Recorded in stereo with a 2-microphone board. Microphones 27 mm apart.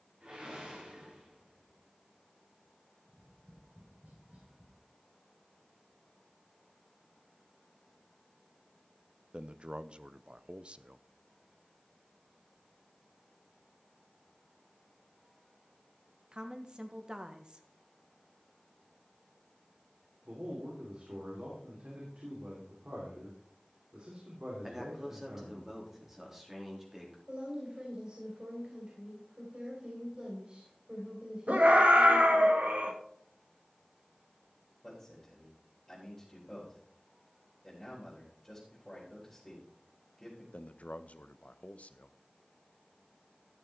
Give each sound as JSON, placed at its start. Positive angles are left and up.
{"t": 0.2, "sound": "a whoosh", "side_deg": -40, "distance_m": 3.0}
{"t": 3.1, "sound": "tapping", "side_deg": -80, "distance_m": 6.0}
{"t": 9.3, "sound": "a man speaking", "side_deg": -40, "distance_m": 0.6}
{"t": 16.3, "sound": "a woman speaking", "side_deg": -30, "distance_m": 1.3}
{"t": 20.2, "sound": "a man speaking", "side_deg": -65, "distance_m": 3.0}
{"t": 24.6, "sound": "a man speaking", "side_deg": -10, "distance_m": 3.0}
{"t": 27.3, "sound": "a woman speaking", "side_deg": -40, "distance_m": 3.5}
{"t": 31.5, "sound": "a scream", "side_deg": -75, "distance_m": 3.0}
{"t": 34.8, "sound": "a man speaking", "side_deg": 20, "distance_m": 4.0}
{"t": 40.5, "sound": "a man speaking", "side_deg": 60, "distance_m": 0.7}